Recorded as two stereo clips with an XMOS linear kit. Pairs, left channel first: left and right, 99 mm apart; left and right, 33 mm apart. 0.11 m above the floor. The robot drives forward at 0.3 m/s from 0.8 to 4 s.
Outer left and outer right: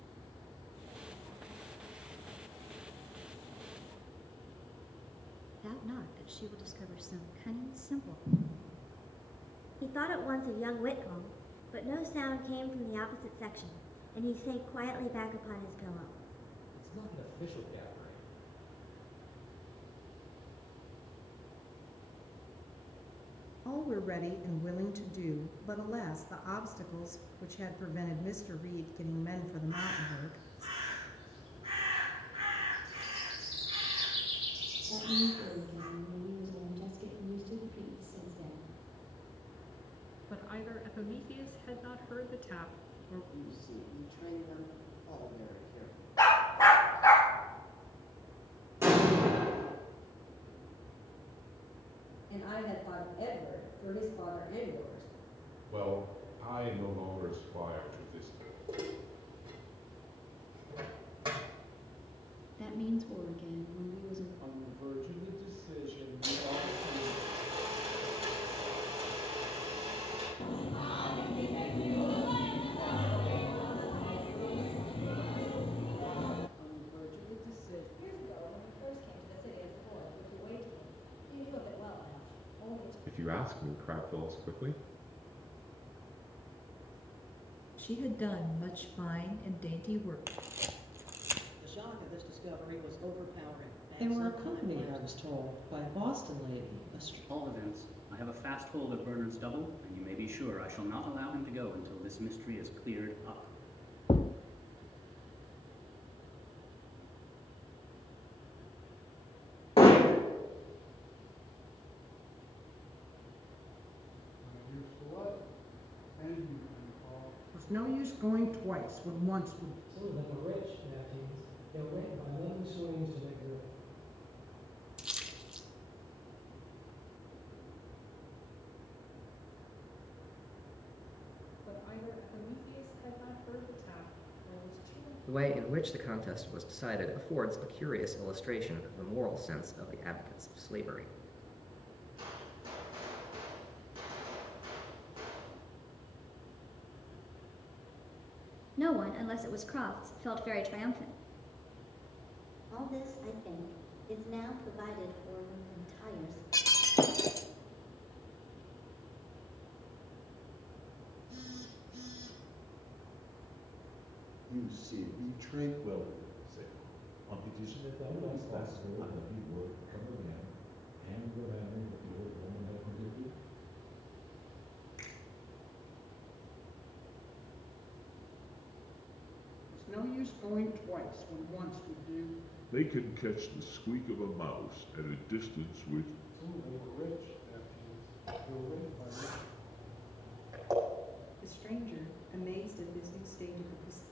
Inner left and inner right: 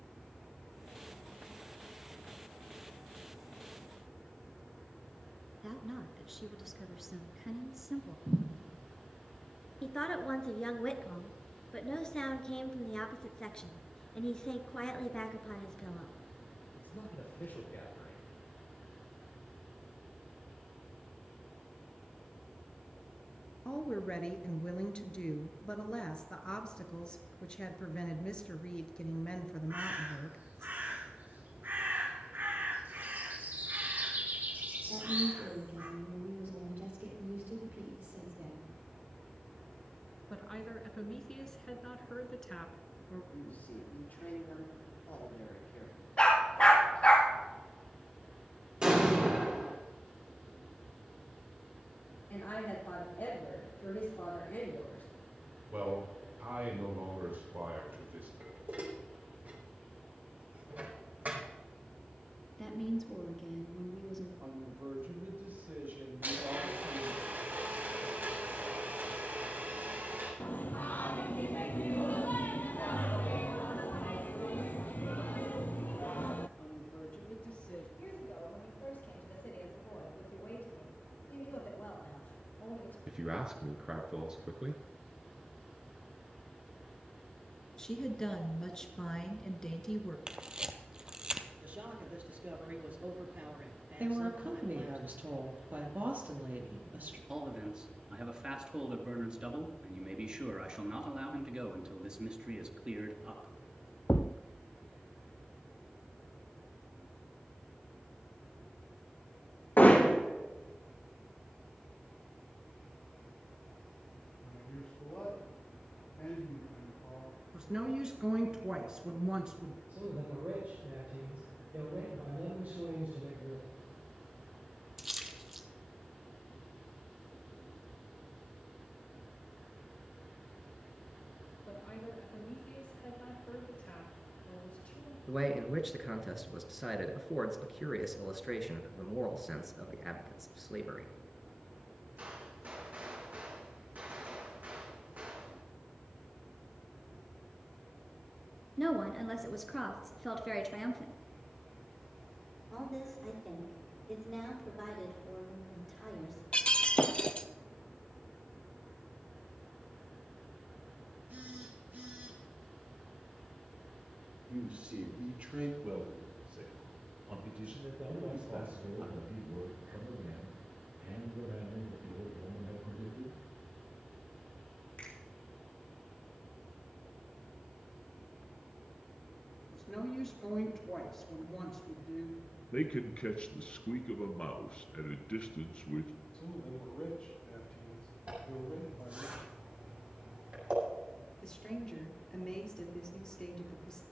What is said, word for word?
Doubt not that she will discover some cunning simple. He thought at once of young Whitcomb, but no sound came from the opposite section, and he sank quietly back upon his pillow. It's not an official gathering. All were ready and willing to do, but alas, the obstacles which had prevented Mister Reed getting men for the mountain work. That means everything, and we will just get used to the peace since then. But either Epimetheus had not heard the tap, or you see, we train them all very carefully. And I had thought of Edward for his father and yours. Well, I no longer aspire to this. That means war again when we was in on the verge of the decision. We all on the verge of the decision. Years ago, when we first came to the city as a boy with the wage room, we knew of it well enough. Only if you ask me, crowd fills quickly. She had done much fine and dainty work. The shock of this discovery was overpowering. They were accompanied, I was told, by a Boston lady. At all events, I have a fast hold of Bernard Stubble, and you may be sure I shall not allow him to go until this mystery is cleared up. Here's the what? And you can call. There's no use going twice when once would. Some of them are rich, Jackie. They'll wait by lovely swings to make her. But either Epimetheus had not heard the tap, or was too. The way in which the contest was decided affords a curious illustration of the moral sense of the advocates of slavery. No one, unless it was Crofts, felt very triumphant. All this, I think, is now provided for with entire. You see, we tranquil, c'est en petit je n'étais pas station à la vie comme rien, and the running the old woman had predicted. It's no use going twice when once would do. They can catch the squeak of a mouse at a distance with. Some of them were rich, Neptunes. They were written by rich. The stranger, amazed at this new stage of the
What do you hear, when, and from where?
5.6 s a woman speaking: 10° right (ahead or behind), 1.1 m
8.3 s a thud: 45° right (ahead or behind), 2.0 m
9.8 s a woman speaking: 20° left (ahead or behind), 1.3 m
16.7 s a man speaking: 75° left (ahead or behind), 5 m
23.6 s a woman speaking: 25° left (ahead or behind), 1.4 m
29.7 s a bird: 80° right, 7.5 m
34.9 s a woman speaking: 70° right (ahead or behind), 4.5 m
40.3 s a woman speaking: 15° left (ahead or behind), 1.3 m
43.3 s a man speaking: 55° left (ahead or behind), 4.5 m
46.2 s a dog barking: 35° left (ahead or behind), 6 m
48.8 s an explosion: 25° right (ahead or behind), 6 m
52.3 s a woman speaking: 70° left (ahead or behind), 4.5 m
55.7 s a man speaking: 75° right (ahead or behind), 6 m
58.4 s dishes clattering: 55° right (ahead or behind), 3.5 m
62.6 s a woman speaking: 10° left (ahead or behind), 3 m
64.4 s a woman speaking: 75° right (ahead or behind), 6.5 m
66.2 s a blender: 75° right (ahead or behind), 7 m
70.4 s singing: 60° left (ahead or behind), 0.5 m
76.6 s a woman speaking: 55° left (ahead or behind), 3 m
78.0 s a woman speaking: 70° left (ahead or behind), 4.5 m
83.1 s a man speaking: 25° right (ahead or behind), 1.3 m
87.8 s a woman speaking: 20° left (ahead or behind), 1.7 m
90.3 s a camera shutter: 25° right (ahead or behind), 1.0 m
91.6 s a man speaking: 55° right (ahead or behind), 3 m
94.0 s a woman speaking: 60° right (ahead or behind), 3 m
97.3 s a man speaking: 25° right (ahead or behind), 2 m
104.1 s a thud: 60° left (ahead or behind), 0.6 m
109.8 s hammering: 70° left (ahead or behind), 4 m
114.4 s a man speaking: 40° left (ahead or behind), 7.5 m
117.5 s a woman speaking: 25° right (ahead or behind), 1.5 m
119.9 s a man speaking: 60° right (ahead or behind), 5.5 m
125.0 s a splash: 10° right (ahead or behind), 1.2 m
131.7 s a woman speaking: 45° left (ahead or behind), 7.5 m
135.3 s a man speaking: 5° right (ahead or behind), 1.6 m
142.2 s a gunshot: 55° right (ahead or behind), 4 m
148.8 s a woman speaking: centre (ahead or behind), 1.4 m
152.7 s a woman speaking: centre (ahead or behind), 6.5 m
156.5 s breaking glass: 35° left (ahead or behind), 0.8 m
161.3 s a phone buzzing: 75° right (ahead or behind), 4 m
164.5 s a man speaking: 40° right (ahead or behind), 3.5 m
165.8 s a man speaking: 40° right (ahead or behind), 6.5 m
168.1 s a man speaking: 75° right (ahead or behind), 6 m
175.0 s a finger snap: 45° left (ahead or behind), 5 m
179.7 s a woman speaking: 10° left (ahead or behind), 2.5 m
182.7 s a man speaking: 35° left (ahead or behind), 1.6 m
186.3 s a man speaking: 30° left (ahead or behind), 7.5 m
188.3 s a zipper: 40° right (ahead or behind), 7 m
191.4 s a woman speaking: 25° left (ahead or behind), 3 m